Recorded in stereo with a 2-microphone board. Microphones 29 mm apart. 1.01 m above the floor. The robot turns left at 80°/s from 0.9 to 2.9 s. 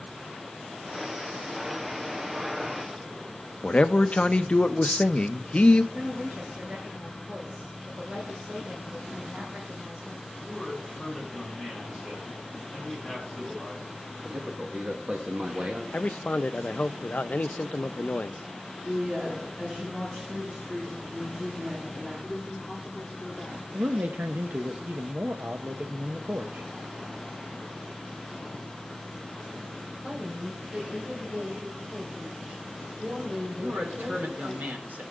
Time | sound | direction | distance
3.6 | a man speaking | 40° left (ahead or behind) | 0.6 m
5.9 | a woman speaking | 75° right (ahead or behind) | 4.5 m
10.4 | a man speaking | 5° left (ahead or behind) | 8.5 m
14.2 | a man speaking | 45° right (ahead or behind) | 1.4 m
15.9 | a man speaking | 60° left (ahead or behind) | 0.5 m
18.8 | a woman speaking | 15° right (ahead or behind) | 8 m
22.2 | a woman speaking | 10° left (ahead or behind) | 3 m
23.7 | a man speaking | 75° right (ahead or behind) | 0.7 m
30.0 | a woman speaking | 35° right (ahead or behind) | 4 m
33.5 | a man speaking | 80° right | 3.5 m